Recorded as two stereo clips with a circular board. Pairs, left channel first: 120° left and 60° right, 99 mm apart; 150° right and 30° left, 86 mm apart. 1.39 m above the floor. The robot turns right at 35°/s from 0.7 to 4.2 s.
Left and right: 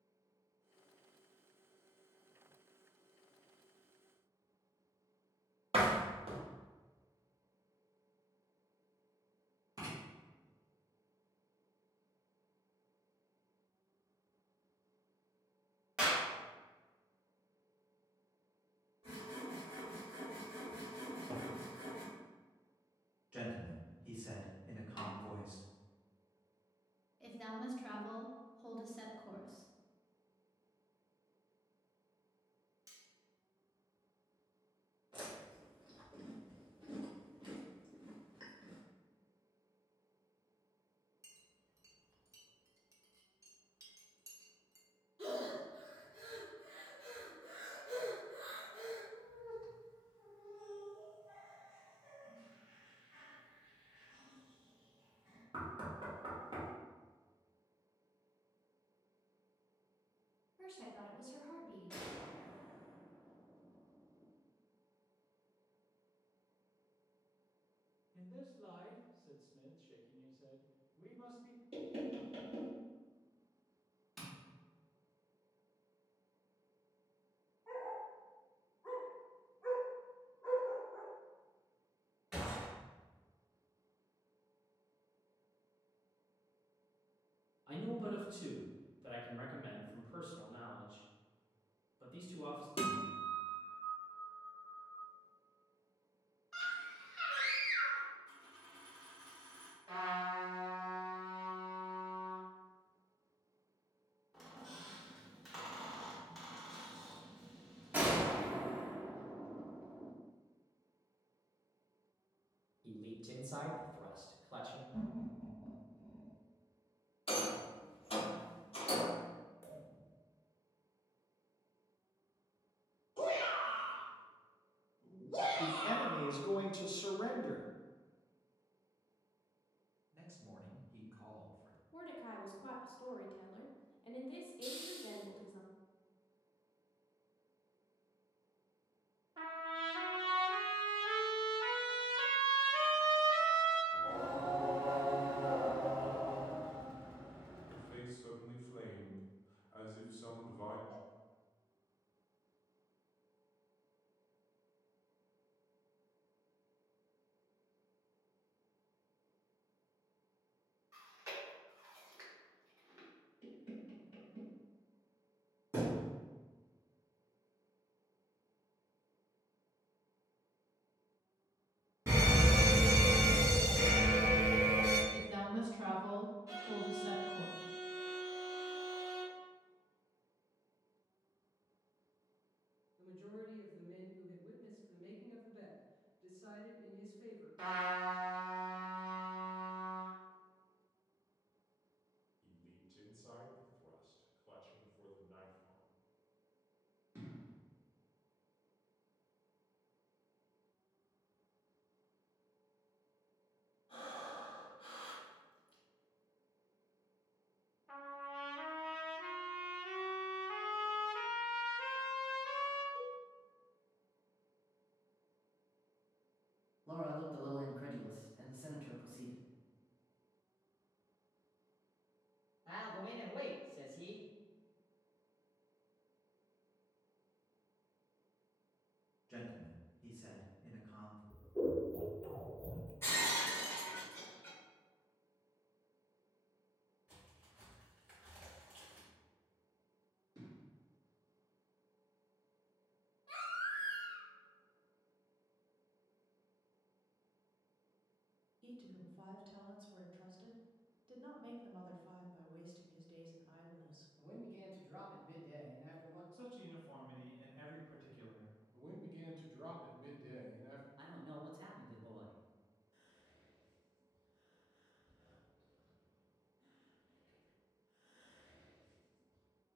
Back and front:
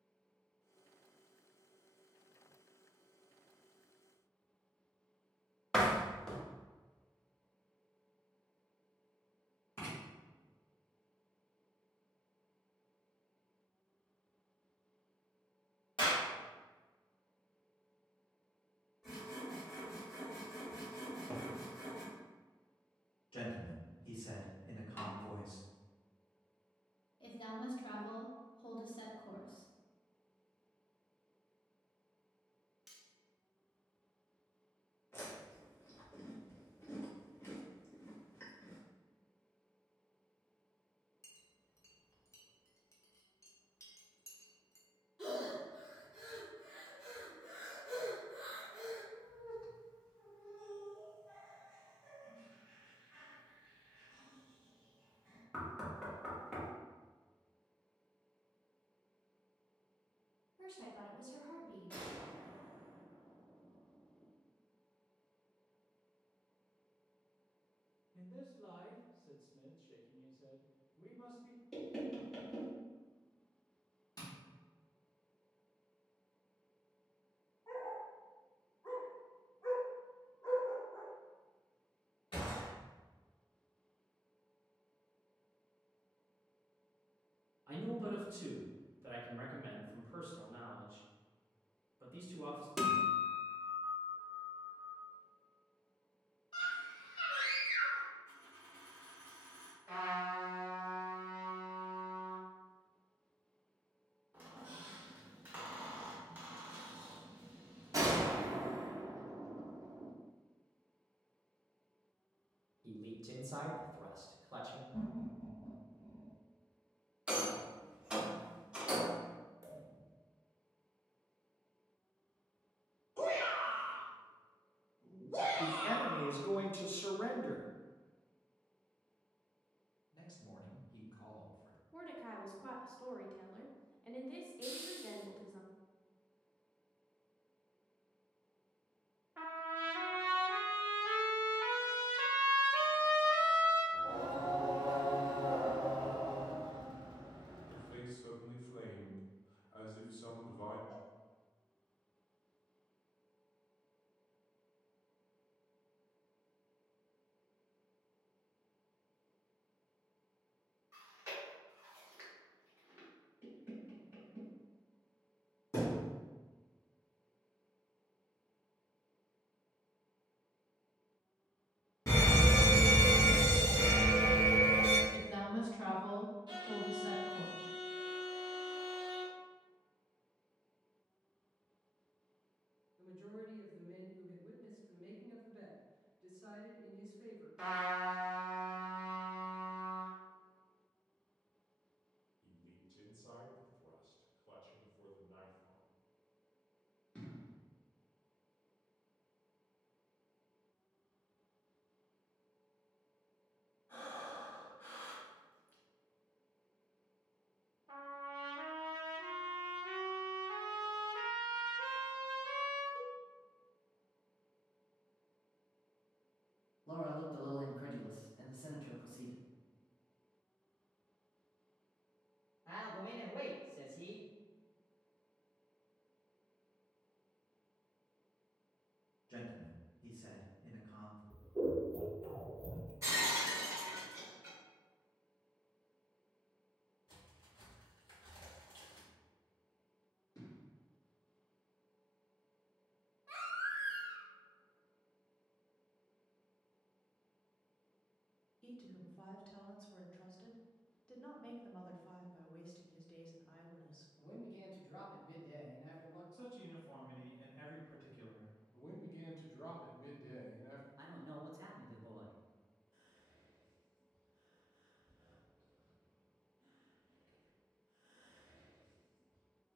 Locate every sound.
5.7 s a door slam: 65° right, 0.8 m
9.8 s writing: 100° right, 1.7 m
16.0 s a clap: 140° right, 1.1 m
19.0 s sawing: 60° right, 2.0 m
21.0 s a cupboard door: 35° right, 0.7 m
23.3 s a man speaking: 135° right, 1.7 m
25.0 s a snare drum: 150° left, 0.6 m
27.2 s a woman speaking: 150° right, 0.8 m
32.9 s cutlery clinking: 55° right, 0.5 m
35.1 s chewing: 90° right, 1.1 m
41.2 s a clink: 110° right, 0.6 m
45.2 s breathing: 60° right, 1.8 m
49.1 s laughter: 75° right, 1.9 m
55.5 s knocking: 65° right, 0.9 m
60.6 s a woman speaking: 150° right, 1.9 m
61.9 s a gunshot: straight behind, 0.9 m
68.1 s a man speaking: 145° right, 1.4 m
71.7 s knocking: 65° right, 1.1 m
74.2 s tapping: 150° right, 1.1 m
77.7 s a dog barking: 165° right, 1.1 m
82.3 s a gunshot: 145° right, 1.6 m
87.7 s a man speaking: 30° right, 1.2 m
92.8 s a guitar: 115° left, 0.5 m
96.5 s a scream: 150° right, 1.7 m
98.3 s a dropped coin: 95° right, 1.4 m
99.9 s a trumpet: 40° right, 2.0 m
104.3 s a squeak: 30° left, 0.8 m
107.9 s a gunshot: 5° left, 0.5 m
112.8 s a man speaking: 20° right, 1.0 m
114.9 s laughter: 160° right, 1.3 m
117.3 s a rattle: 105° left, 0.6 m
119.6 s a pop: 65° left, 0.6 m
123.2 s a shout: 145° left, 0.7 m
125.6 s a man speaking: 150° left, 0.6 m
130.1 s a man speaking: 120° right, 0.8 m
131.9 s a woman speaking: 130° left, 0.7 m
134.6 s a hiss: 35° right, 0.5 m
139.4 s a trumpet: 35° right, 0.7 m
143.9 s singing: 5° left, 0.7 m
147.7 s a man speaking: 175° right, 0.9 m
150.9 s a cowbell: 60° right, 0.9 m
160.9 s chewing: 15° right, 1.0 m
163.4 s knocking: 35° right, 1.9 m
165.7 s a thud: 115° right, 1.7 m
172.1 s a fire alarm: 110° right, 1.1 m
175.1 s a woman speaking: 85° right, 2.0 m
176.5 s a violin: 5° right, 0.7 m
183.0 s a woman speaking: 50° right, 1.3 m
187.6 s a trumpet: 50° right, 1.1 m
192.4 s a man speaking: 150° right, 1.9 m
197.2 s an explosion: 90° right, 1.0 m
203.9 s breathing: 145° left, 0.8 m
207.9 s a trumpet: 25° left, 0.6 m
212.9 s a cowbell: 165° right, 0.6 m
216.9 s a man speaking: 135° right, 1.2 m
222.7 s a man speaking: 90° right, 1.9 m
229.3 s a man speaking: 150° right, 1.2 m
231.3 s scissors: 65° left, 0.6 m
233.0 s breaking glass: 65° left, 0.7 m
237.1 s a crack: 135° right, 1.7 m
240.3 s an explosion: 105° right, 1.5 m
243.3 s a baby crying: 90° left, 0.8 m
248.6 s a woman speaking: 75° right, 0.8 m
254.2 s a man speaking: 125° right, 1.6 m
256.3 s a man speaking: 95° right, 1.5 m
258.7 s a man speaking: 105° right, 0.7 m
261.0 s a man speaking: 20° right, 0.7 m
262.9 s whispering: 35° right, 1.4 m